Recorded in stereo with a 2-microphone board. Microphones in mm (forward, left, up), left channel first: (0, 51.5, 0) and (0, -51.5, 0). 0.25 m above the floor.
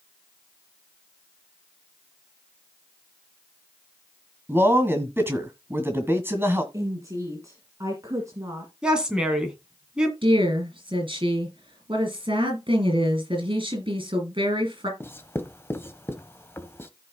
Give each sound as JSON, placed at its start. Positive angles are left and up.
{"t": 4.5, "sound": "a man speaking", "side_deg": -20, "distance_m": 1.6}
{"t": 6.7, "sound": "a woman speaking", "side_deg": -35, "distance_m": 2.0}
{"t": 8.8, "sound": "a woman speaking", "side_deg": -10, "distance_m": 2.0}
{"t": 10.2, "sound": "a woman speaking", "side_deg": -55, "distance_m": 4.0}
{"t": 15.0, "sound": "writing", "side_deg": 25, "distance_m": 0.9}